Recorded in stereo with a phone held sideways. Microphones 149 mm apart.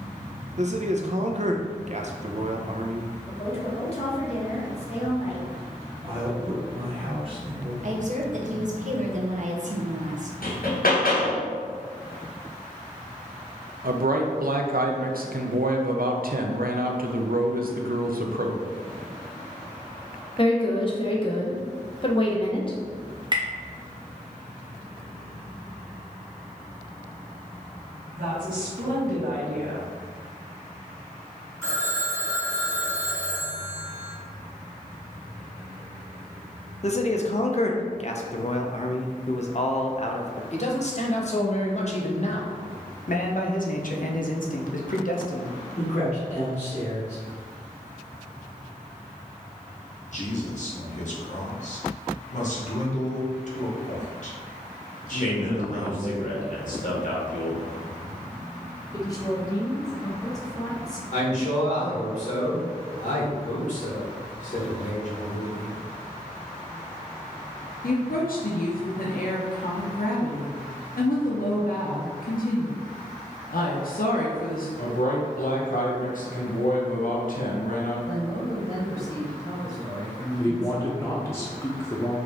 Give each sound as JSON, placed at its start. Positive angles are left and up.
{"t": 0.6, "sound": "a man speaking", "side_deg": -50, "distance_m": 0.6}
{"t": 3.3, "sound": "a woman speaking", "side_deg": 45, "distance_m": 1.5}
{"t": 6.0, "sound": "a man speaking", "side_deg": -35, "distance_m": 0.9}
{"t": 7.8, "sound": "a woman speaking", "side_deg": -55, "distance_m": 0.9}
{"t": 10.4, "sound": "hammering", "side_deg": 75, "distance_m": 1.0}
{"t": 13.8, "sound": "a man speaking", "side_deg": -75, "distance_m": 0.6}
{"t": 20.4, "sound": "a woman speaking", "side_deg": 35, "distance_m": 0.9}
{"t": 23.3, "sound": "tapping", "side_deg": -30, "distance_m": 0.7}
{"t": 28.1, "sound": "a woman speaking", "side_deg": -70, "distance_m": 1.4}
{"t": 31.6, "sound": "a phone ringing", "side_deg": -20, "distance_m": 1.4}
{"t": 36.8, "sound": "a man speaking", "side_deg": 50, "distance_m": 0.6}
{"t": 40.5, "sound": "a man speaking", "side_deg": 50, "distance_m": 0.8}
{"t": 43.1, "sound": "a man speaking", "side_deg": 65, "distance_m": 0.7}
{"t": 45.8, "sound": "a man speaking", "side_deg": 50, "distance_m": 1.4}
{"t": 50.1, "sound": "a man speaking", "side_deg": 55, "distance_m": 1.1}
{"t": 55.1, "sound": "a man speaking", "side_deg": 60, "distance_m": 1.6}
{"t": 58.9, "sound": "a woman speaking", "side_deg": 20, "distance_m": 0.9}
{"t": 61.1, "sound": "a man speaking", "side_deg": 55, "distance_m": 1.9}
{"t": 67.8, "sound": "a woman speaking", "side_deg": 75, "distance_m": 0.7}
{"t": 74.8, "sound": "a man speaking", "side_deg": 65, "distance_m": 0.8}
{"t": 78.1, "sound": "a man speaking", "side_deg": 20, "distance_m": 0.9}
{"t": 80.4, "sound": "a man speaking", "side_deg": 20, "distance_m": 0.6}